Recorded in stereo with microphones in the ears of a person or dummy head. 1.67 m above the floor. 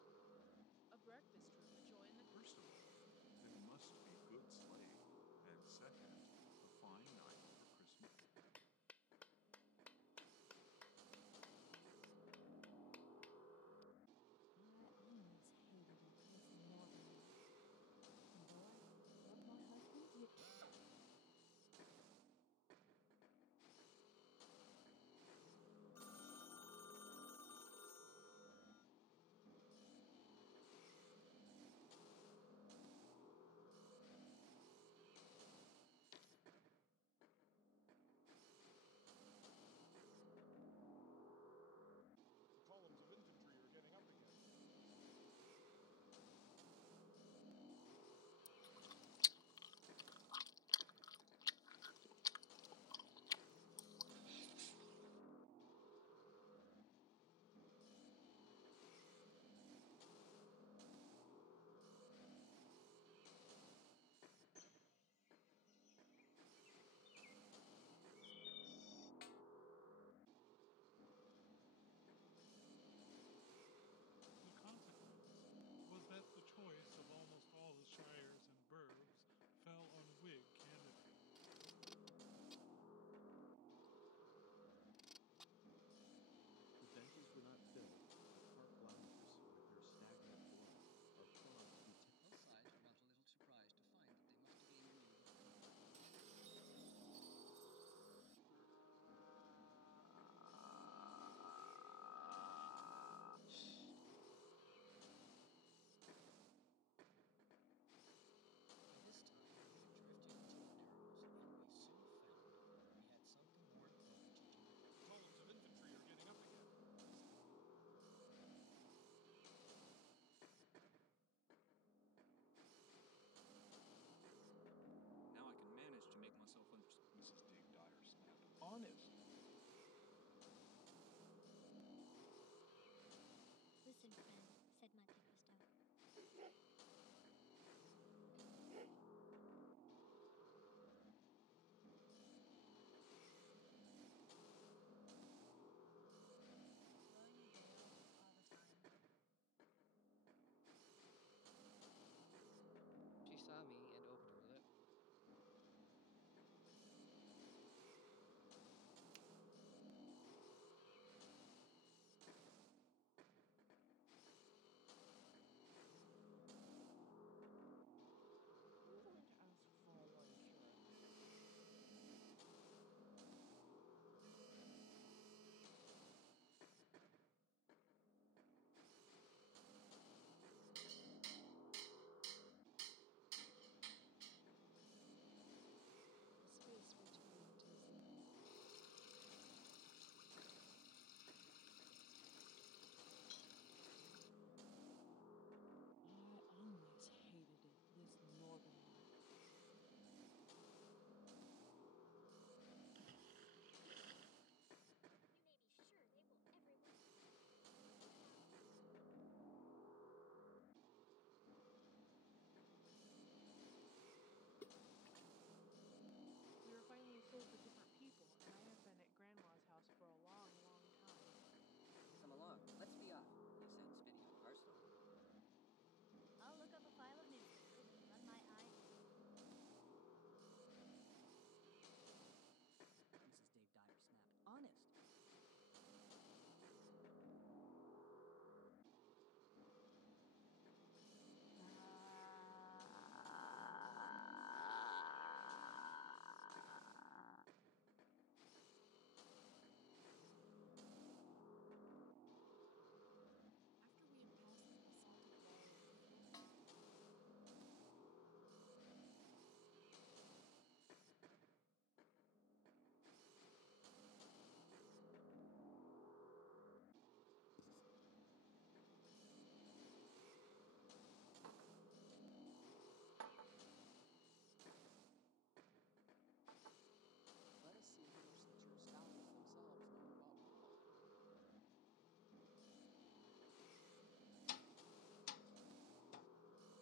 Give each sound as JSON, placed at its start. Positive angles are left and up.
{"t": 0.9, "sound": "a woman speaking", "side_deg": 5}
{"t": 2.3, "sound": "a man speaking", "side_deg": 60}
{"t": 8.2, "sound": "a clap", "side_deg": 10}
{"t": 14.6, "sound": "a woman speaking", "side_deg": 60}
{"t": 20.4, "sound": "a drill", "side_deg": -60}
{"t": 25.9, "sound": "a phone ringing", "side_deg": 15}
{"t": 36.1, "sound": "a dropped coin", "side_deg": 50}
{"t": 42.6, "sound": "a man speaking", "side_deg": -20}
{"t": 48.5, "sound": "chewing", "side_deg": 25}
{"t": 54.1, "sound": "a sneeze", "side_deg": -70}
{"t": 64.5, "sound": "a bird", "side_deg": 40}
{"t": 69.2, "sound": "a snare drum", "side_deg": 50}
{"t": 74.4, "sound": "a man speaking", "side_deg": 70}
{"t": 81.3, "sound": "tape being pulled", "side_deg": 0}
{"t": 86.8, "sound": "a man speaking", "side_deg": 65}
{"t": 92.2, "sound": "a man speaking", "side_deg": -60}
{"t": 95.9, "sound": "dishes clattering", "side_deg": -35}
{"t": 98.5, "sound": "frying", "side_deg": 75}
{"t": 103.5, "sound": "breathing", "side_deg": 60}
{"t": 108.9, "sound": "a man speaking", "side_deg": -60}
{"t": 115.0, "sound": "a man speaking", "side_deg": -65}
{"t": 125.3, "sound": "a man speaking", "side_deg": -80}
{"t": 127.1, "sound": "a man speaking", "side_deg": 10}
{"t": 133.8, "sound": "a woman speaking", "side_deg": 40}
{"t": 136.2, "sound": "a dog barking", "side_deg": -35}
{"t": 147.1, "sound": "a woman speaking", "side_deg": -65}
{"t": 153.3, "sound": "a man speaking", "side_deg": 35}
{"t": 159.1, "sound": "a finger snap", "side_deg": -75}
{"t": 168.8, "sound": "a woman speaking", "side_deg": -30}
{"t": 170.9, "sound": "a phone buzzing", "side_deg": -75}
{"t": 180.8, "sound": "hammering", "side_deg": -65}
{"t": 186.4, "sound": "a woman speaking", "side_deg": -25}
{"t": 188.4, "sound": "dripping", "side_deg": 50}
{"t": 193.3, "sound": "a cowbell", "side_deg": 40}
{"t": 196.0, "sound": "a woman speaking", "side_deg": 30}
{"t": 202.9, "sound": "a splash", "side_deg": -45}
{"t": 205.3, "sound": "a woman speaking", "side_deg": 45}
{"t": 214.6, "sound": "a splash", "side_deg": 10}
{"t": 216.6, "sound": "a woman speaking", "side_deg": 0}
{"t": 222.2, "sound": "a man speaking", "side_deg": 15}
{"t": 226.4, "sound": "a woman speaking", "side_deg": -5}
{"t": 233.2, "sound": "a man speaking", "side_deg": -75}
{"t": 241.6, "sound": "frying", "side_deg": 25}
{"t": 253.8, "sound": "a woman speaking", "side_deg": -70}
{"t": 256.3, "sound": "a snare drum", "side_deg": 20}
{"t": 267.6, "sound": "writing", "side_deg": 75}
{"t": 271.4, "sound": "a clink", "side_deg": -70}
{"t": 277.6, "sound": "a woman speaking", "side_deg": -20}
{"t": 284.5, "sound": "tapping", "side_deg": 50}